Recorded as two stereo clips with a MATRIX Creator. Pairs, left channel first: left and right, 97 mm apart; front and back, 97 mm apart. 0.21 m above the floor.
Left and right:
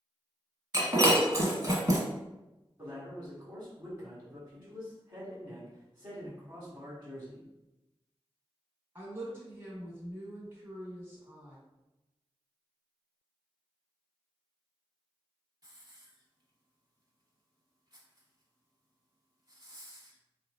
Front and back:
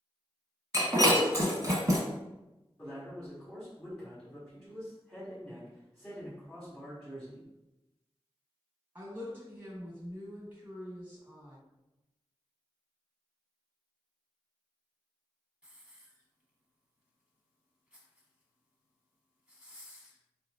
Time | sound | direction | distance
0.7 | breaking glass | 135° right | 1.0 m
2.8 | a man speaking | 75° right | 1.5 m
8.9 | a woman speaking | 130° right | 1.1 m
15.6 | a hiss | 105° right | 0.9 m